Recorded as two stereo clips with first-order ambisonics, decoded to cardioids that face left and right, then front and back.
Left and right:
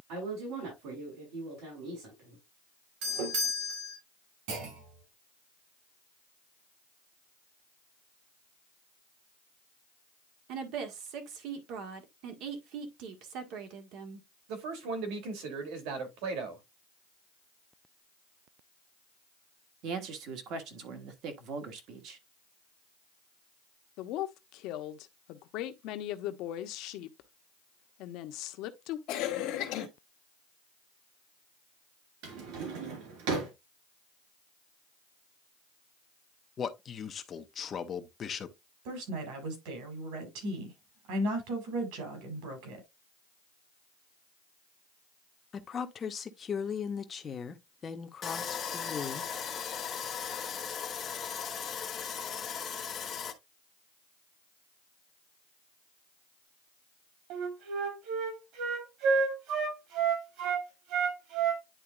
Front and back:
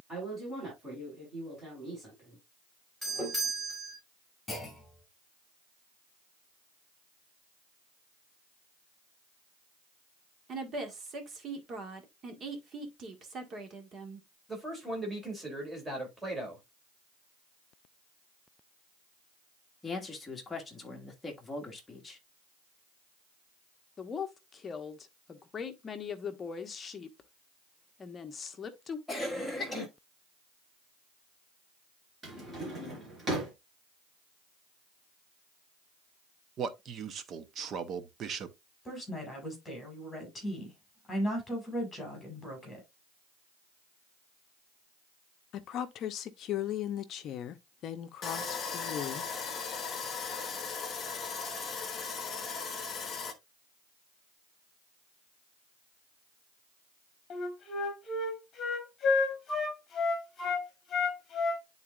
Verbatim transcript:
I will do one up for you if you will tell me something. An abyss six feet broad and eight feet deep separated them. The first one to be considered is that of Plato. The answers to his questions were in the thick, vulgar speech. The wolf killed a great many of the boys' sheep, and then slipped away. What useful trouble, Bishop? First night I was there, we were at tea. I knocked over a jug and broke it. I propped her securely in the chair, then crossed the room.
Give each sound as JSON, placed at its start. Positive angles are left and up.
{"t": 0.1, "sound": "a woman speaking", "azimuth_deg": -100, "distance_m": 6.0}
{"t": 3.0, "sound": "a doorbell", "azimuth_deg": -95, "distance_m": 3.5}
{"t": 4.5, "sound": "a clunk", "azimuth_deg": -75, "distance_m": 4.0}
{"t": 10.5, "sound": "a woman speaking", "azimuth_deg": -120, "distance_m": 1.6}
{"t": 14.5, "sound": "a man speaking", "azimuth_deg": -100, "distance_m": 2.5}
{"t": 19.8, "sound": "a man speaking", "azimuth_deg": -75, "distance_m": 1.4}
{"t": 24.0, "sound": "a woman speaking", "azimuth_deg": 65, "distance_m": 0.9}
{"t": 29.1, "sound": "a cough", "azimuth_deg": 90, "distance_m": 1.2}
{"t": 32.2, "sound": "a drawer", "azimuth_deg": -105, "distance_m": 3.5}
{"t": 36.6, "sound": "a man speaking", "azimuth_deg": 140, "distance_m": 0.8}
{"t": 38.9, "sound": "a woman speaking", "azimuth_deg": -80, "distance_m": 4.5}
{"t": 45.5, "sound": "a woman speaking", "azimuth_deg": 30, "distance_m": 0.7}
{"t": 48.2, "sound": "sawing", "azimuth_deg": 40, "distance_m": 1.1}
{"t": 57.3, "sound": "a flute", "azimuth_deg": -60, "distance_m": 1.8}